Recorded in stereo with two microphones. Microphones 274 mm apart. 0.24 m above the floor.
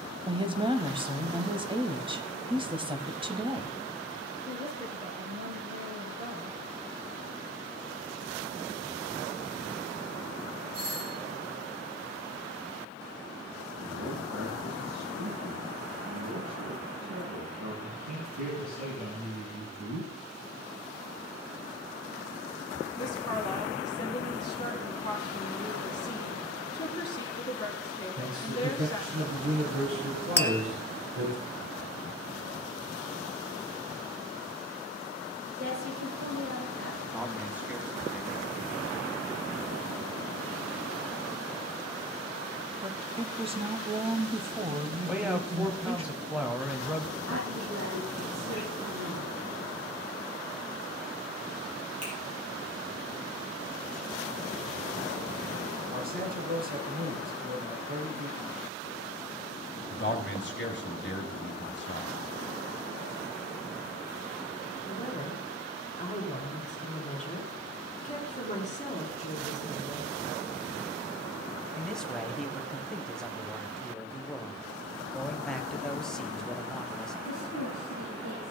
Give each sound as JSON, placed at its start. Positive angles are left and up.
{"t": 0.3, "sound": "a woman speaking", "side_deg": -20, "distance_m": 1.0}
{"t": 4.5, "sound": "a woman speaking", "side_deg": -30, "distance_m": 6.0}
{"t": 10.7, "sound": "a doorbell", "side_deg": -20, "distance_m": 5.5}
{"t": 13.8, "sound": "a man speaking", "side_deg": -70, "distance_m": 7.0}
{"t": 17.8, "sound": "a man speaking", "side_deg": -75, "distance_m": 6.5}
{"t": 23.0, "sound": "a woman speaking", "side_deg": 15, "distance_m": 4.0}
{"t": 28.2, "sound": "a man speaking", "side_deg": -55, "distance_m": 3.5}
{"t": 30.4, "sound": "tapping", "side_deg": 40, "distance_m": 0.7}
{"t": 35.6, "sound": "a woman speaking", "side_deg": -35, "distance_m": 5.5}
{"t": 37.0, "sound": "a man speaking", "side_deg": -5, "distance_m": 1.7}
{"t": 42.8, "sound": "a woman speaking", "side_deg": -20, "distance_m": 1.0}
{"t": 45.0, "sound": "a man speaking", "side_deg": -5, "distance_m": 1.1}
{"t": 47.3, "sound": "a woman speaking", "side_deg": -75, "distance_m": 8.0}
{"t": 52.0, "sound": "a finger snap", "side_deg": -65, "distance_m": 5.5}
{"t": 55.9, "sound": "a man speaking", "side_deg": -35, "distance_m": 4.0}
{"t": 59.9, "sound": "a man speaking", "side_deg": 40, "distance_m": 1.4}
{"t": 64.9, "sound": "a woman speaking", "side_deg": 25, "distance_m": 3.5}
{"t": 71.8, "sound": "a man speaking", "side_deg": 5, "distance_m": 1.1}
{"t": 77.2, "sound": "a woman speaking", "side_deg": -80, "distance_m": 7.0}